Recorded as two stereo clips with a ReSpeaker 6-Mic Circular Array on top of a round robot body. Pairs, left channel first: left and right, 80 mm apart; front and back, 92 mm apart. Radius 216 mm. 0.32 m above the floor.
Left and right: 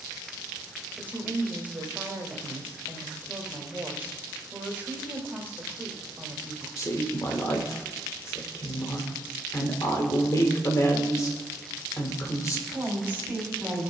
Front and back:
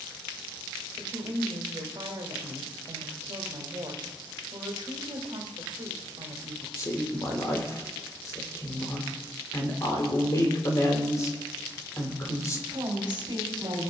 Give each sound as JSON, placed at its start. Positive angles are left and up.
{"t": 1.0, "sound": "a woman speaking", "azimuth_deg": -150, "distance_m": 3.0}
{"t": 6.8, "sound": "a woman speaking", "azimuth_deg": 50, "distance_m": 2.5}
{"t": 12.7, "sound": "a woman speaking", "azimuth_deg": -155, "distance_m": 2.5}